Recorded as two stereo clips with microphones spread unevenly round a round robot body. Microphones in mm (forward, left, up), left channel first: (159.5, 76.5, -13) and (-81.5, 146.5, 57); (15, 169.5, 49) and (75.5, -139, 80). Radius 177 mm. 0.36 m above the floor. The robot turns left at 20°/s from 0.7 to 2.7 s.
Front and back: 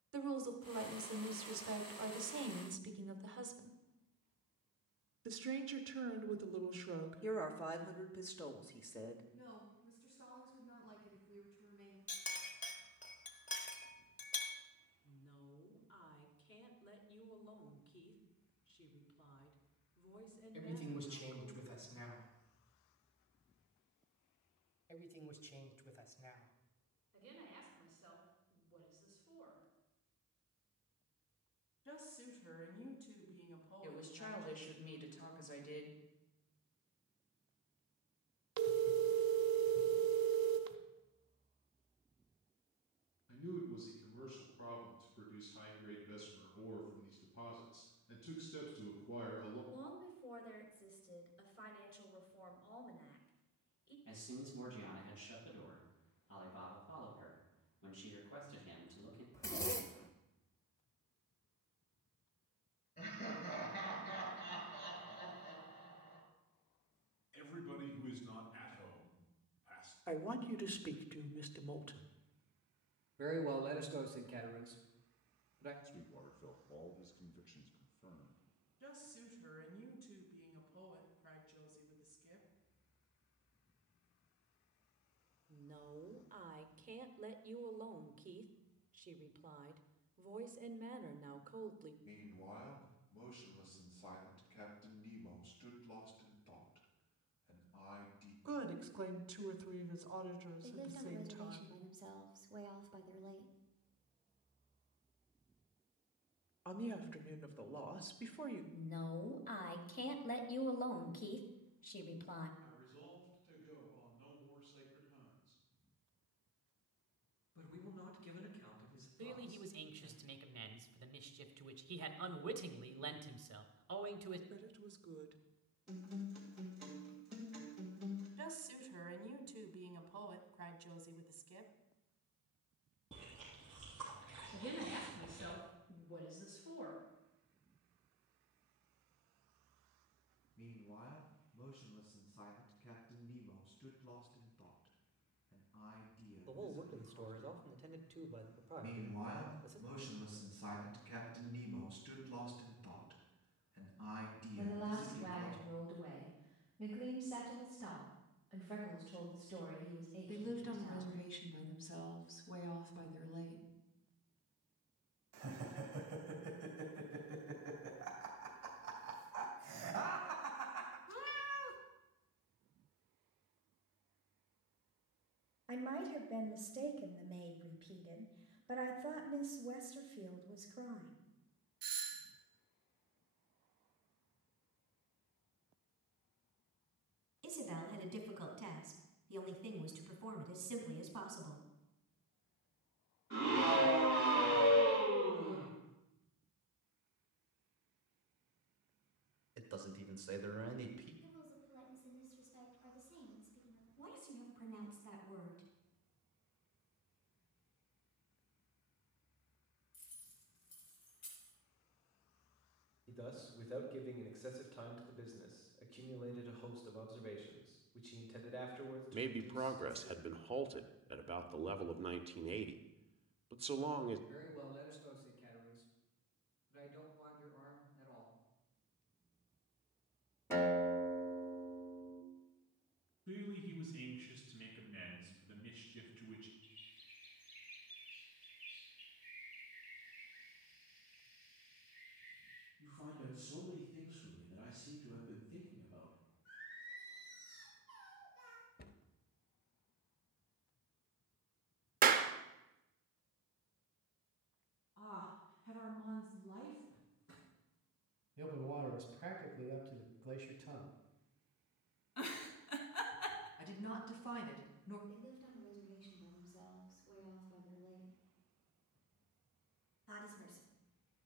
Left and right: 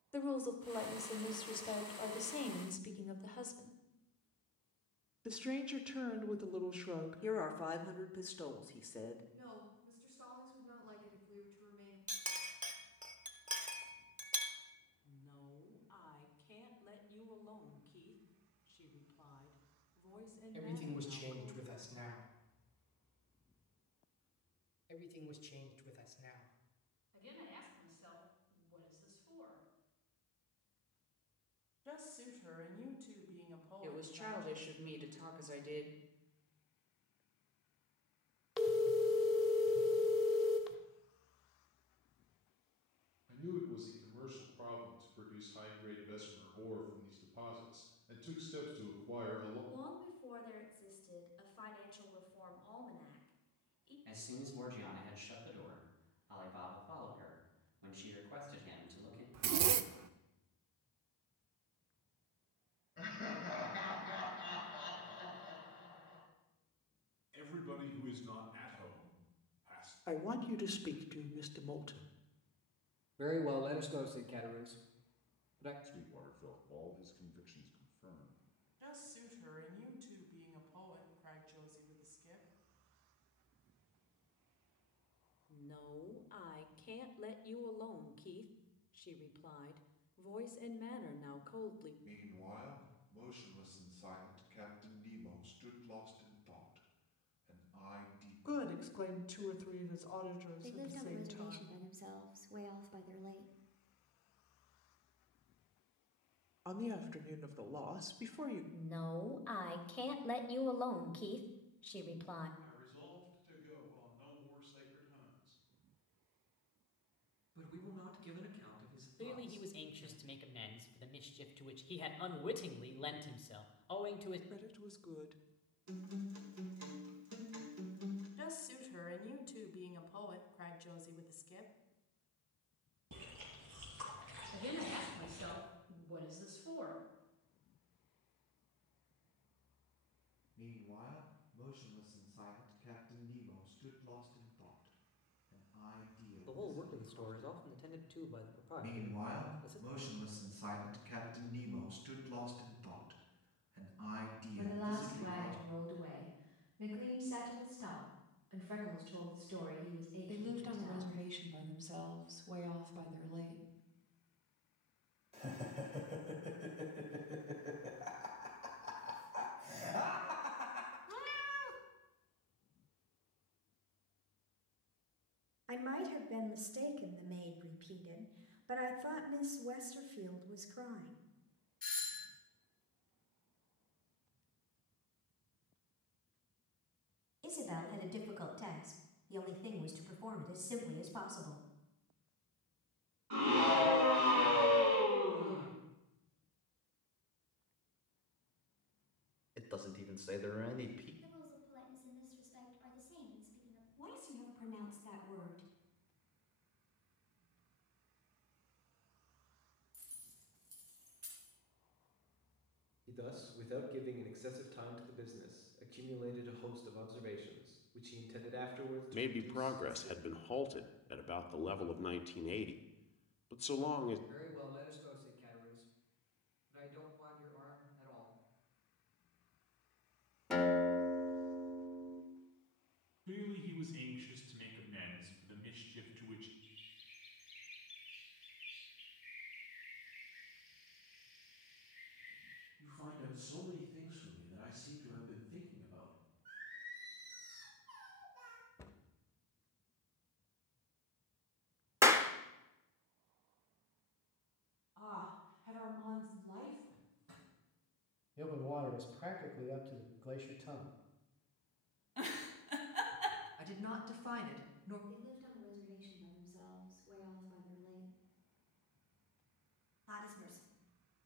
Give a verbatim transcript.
The rules of politeness and mutual respect are the same in speaking of the husband. The stranger turned with a little shrug. Here are five hundred pistoles, he said. No, Mister Stallings would not like it if we were to remain. No, I can't let you alone, Keith, she replied. Voice and Everything was changed with us now. Everything was changed with us now. Again, I asked myself, what is this for? Just suit her, and you two being a poet. It was childish of me to talk as I did. I knew it was a commercial problem to produce high-grade Bessemer ore from these deposits, and took steps to acquire a lo- Long before there existed a financial reform almanac. It- as soon as Morgiana had shut the door, Ali Baba followed her, when she requested him to look at... Everybody who is not at home, pass. I want you to speak to Mister Moulton. Very well, let us go, said Cattarose. But Sweetwater felt all his convictions confirmed. Just suit her, and you two being a poet, cried Josie with a skip. No, I can't let you alone, Keith, she replied, voice and manner now coldly. Meanwhile, motionless and silent, Captain Nemo stood lost in thought, an eye deep. Good, exclaimed two or three of his auditors at the same time. They lived on a reservation by themselves, way off by their lake. On the afternoon of the loss, before you... No, I can't let you alone, Keith, she replied. I resolved to go on no more sacred hunts. But we will not give an account of his thoughts. Clearly he was anxious to make amends for the mischief to which he had unwittingly lent himself, owing to his... But it was good. Just suit her, and you two being a poet, cried Josie with a skip. Again I asked myself, what is this for? Meanwhile, motionless and silent, Captain Nemo stood lost in thought. An idea. The whole work of the store is often attended to by the proprietor. Meanwhile, motionless and silent, Captain Nemo stood lost in thought. An idea. When the last riot rolled away, McLean sat in his tub, and Freckles told the story he was able to tell. They lived on the reservation by themselves, way off by their lake. I might have been mistaken, the maid repeated, but I thought Miss Westerfield was crying. Isabel had a difficult task. The only thing was to perform it as simply as possible. It doesn't even say there are any people. The rules of politeness and disrespect are the same in speaking of... Why do you have pronounced that word? He thus, without giving an excessive time to the business, accumulated a host of observations, which he intended afterwards to... Maybe progress had been halted at about the level of nineteen eighty, but so long as... Very well, let us go, said Cattarose. But I don't want your arm at all. Clearly he was anxious to make amends for the mischief to which he... You find out so many things from me that I seem to have been thinking about. Ah, had Armand's life... The open water was practically up to the glacier tongue. I did not define it, nor... They lived on a reservation by themselves, way off by their lake. That is mercy.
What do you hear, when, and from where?
0.1 s a woman speaking: 170° left, 1.2 m; by 3.8 s 130° left, 1.2 m
5.2 s a woman speaking: 170° right, 1.0 m
7.2 s a woman speaking: 30° left, 1.0 m
9.3 s a woman speaking: 50° right, 2 m
12.1 s a clink: 15° right, 1.0 m
15.0 s a woman speaking: 20° left, 3 m
20.5 s a man speaking: 5° right, 3.5 m
24.9 s a man speaking: 50° left, 2.0 m
27.1 s a woman speaking: 120° right, 4 m
31.9 s a woman speaking: 5° left, 2 m
33.8 s a woman speaking: 15° right, 1.5 m
38.6 s a phone ringing: 170° right, 0.8 m
43.3 s a man speaking: 25° right, 2 m
49.7 s a woman speaking: 25° left, 4 m
54.0 s a man speaking: 60° right, 6 m
59.3 s a zipper: 70° right, 0.5 m
63.0 s laughter: 35° left, 6.5 m
67.3 s a man speaking: 5° right, 4.5 m
70.1 s a man speaking: 35° left, 1.3 m
73.2 s a man speaking: 145° right, 0.8 m
75.8 s a man speaking: 40° left, 4.5 m
78.8 s a woman speaking: 70° right, 2.5 m
85.5 s a woman speaking: 105° left, 1.0 m
92.0 s a man speaking: 10° right, 6 m
98.5 s a woman speaking: 130° left, 1.2 m
100.6 s a woman speaking: 110° right, 1.1 m
106.7 s a woman speaking: straight ahead, 1.0 m
108.7 s a woman speaking: 20° left, 1.6 m
112.6 s a man speaking: 85° right, 7.5 m
117.5 s a man speaking: 25° right, 4 m
119.2 s a man speaking: 160° left, 1.1 m
124.5 s a woman speaking: 175° left, 0.8 m
125.9 s a guitar: 95° right, 2.0 m
128.4 s a woman speaking: 145° left, 1.1 m
133.1 s chewing: 110° right, 2.5 m
134.5 s a woman speaking: 40° right, 1.8 m
140.6 s a man speaking: 45° left, 3.5 m
146.4 s a man speaking: 100° left, 1.2 m
148.8 s a man speaking: 90° right, 4.5 m
154.6 s a woman speaking: 95° right, 2 m
160.3 s a woman speaking: 10° right, 2.5 m
165.3 s laughter: 150° right, 2.5 m
171.1 s a cat meowing: 15° left, 2 m
175.7 s a woman speaking: 115° right, 1.3 m
181.8 s a doorbell: straight behind, 2 m
187.4 s a woman speaking: 160° right, 2.5 m
193.3 s a scream: 80° right, 5.5 m
199.6 s a man speaking: 170° right, 1.4 m
201.2 s a woman speaking: 25° right, 6.5 m
204.0 s a woman speaking: 35° left, 3.5 m
209.9 s keys jangling: 20° right, 4 m
213.1 s a man speaking: 65° right, 1.6 m
219.1 s a man speaking: 90° left, 0.8 m
224.3 s a man speaking: 40° right, 5.5 m
230.5 s a guitar: 25° left, 1.6 m
233.3 s a man speaking: 75° right, 3 m
236.6 s a bird: 10° left, 7 m
242.8 s a man speaking: 35° right, 6.5 m
246.4 s singing: 70° right, 3 m
248.8 s a cupboard door: 25° left, 0.8 m
252.0 s a clap: 160° right, 0.7 m
255.0 s a woman speaking: 55° right, 2 m
256.9 s a drawer: 70° right, 6.5 m
258.4 s a man speaking: 165° right, 2 m
262.2 s a giggle: 10° right, 1.5 m
263.6 s a woman speaking: 40° right, 3 m
265.1 s a woman speaking: straight ahead, 7.5 m
270.1 s a woman speaking: 40° right, 5 m